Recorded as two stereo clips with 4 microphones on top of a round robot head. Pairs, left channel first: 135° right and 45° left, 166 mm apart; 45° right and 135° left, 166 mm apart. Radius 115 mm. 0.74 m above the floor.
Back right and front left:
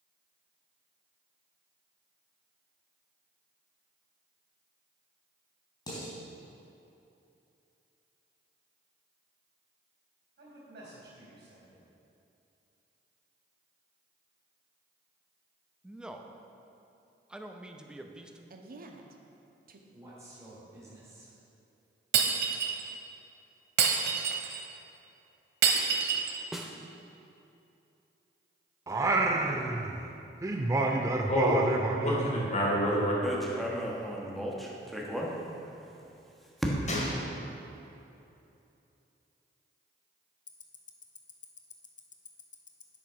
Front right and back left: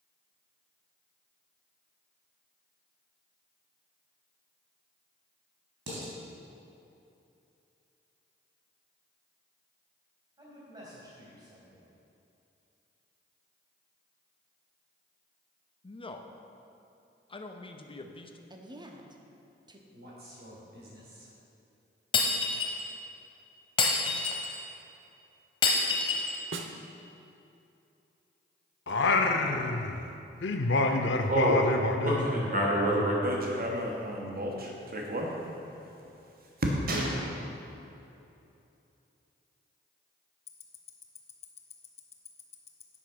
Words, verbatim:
And what message do you send me? No, I don't mean to be a beast. And yet, to... What's your business? In mind and body. What can it matter whether I bet you I'm a mulch? Take what?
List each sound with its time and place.
5.9 s dishes clattering: 155° left, 3.5 m
10.4 s a man speaking: 70° left, 4 m
15.8 s a man speaking: 40° right, 0.8 m
18.5 s a woman speaking: 70° left, 1.2 m
19.9 s a man speaking: 115° left, 3.5 m
22.1 s breaking glass: 15° left, 0.9 m
26.5 s a snare drum: 130° left, 0.6 m
28.9 s singing: 30° right, 0.5 m
31.3 s a man speaking: 175° left, 3 m
33.2 s hammering: 135° left, 1.3 m
36.9 s a gunshot: 175° left, 1.5 m
40.5 s ticking: 95° right, 1.0 m